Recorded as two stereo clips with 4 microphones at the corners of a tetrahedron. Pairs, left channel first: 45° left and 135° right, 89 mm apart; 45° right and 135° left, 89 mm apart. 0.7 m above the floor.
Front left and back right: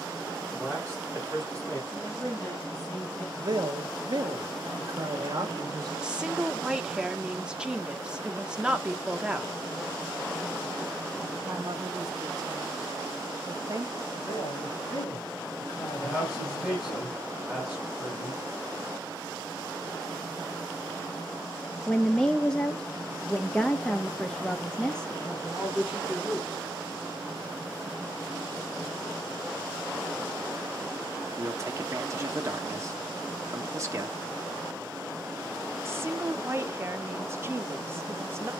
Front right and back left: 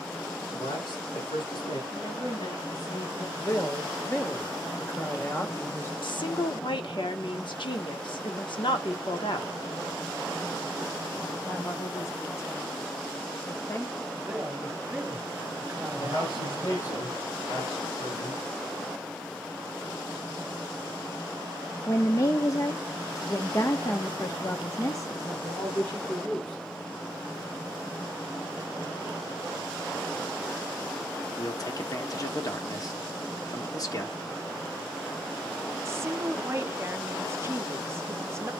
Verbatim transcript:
Relax. At first it's like, really, really, cry out. Single white hair means genius. It must not be pulled out. My mother was okay? Yeah, really. The house is Hazel. That's pretty. When the mayor was out, when Guy found the first robin's nest, how did he do it? We'll take advantage of the darkness. Uncle Skip. Single white hair means genius. It must not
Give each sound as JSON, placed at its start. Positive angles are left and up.
{"t": 0.5, "sound": "a man speaking", "azimuth_deg": -30, "distance_m": 6.5}
{"t": 1.9, "sound": "a woman speaking", "azimuth_deg": -15, "distance_m": 5.5}
{"t": 3.4, "sound": "a man speaking", "azimuth_deg": -105, "distance_m": 1.5}
{"t": 6.0, "sound": "a woman speaking", "azimuth_deg": -55, "distance_m": 1.1}
{"t": 11.4, "sound": "a woman speaking", "azimuth_deg": -95, "distance_m": 1.1}
{"t": 14.2, "sound": "a man speaking", "azimuth_deg": 70, "distance_m": 1.8}
{"t": 16.0, "sound": "a man speaking", "azimuth_deg": -40, "distance_m": 5.5}
{"t": 21.9, "sound": "a woman speaking", "azimuth_deg": -30, "distance_m": 0.7}
{"t": 25.2, "sound": "a man speaking", "azimuth_deg": -35, "distance_m": 6.5}
{"t": 31.4, "sound": "a man speaking", "azimuth_deg": -85, "distance_m": 1.4}
{"t": 35.9, "sound": "a woman speaking", "azimuth_deg": 175, "distance_m": 0.7}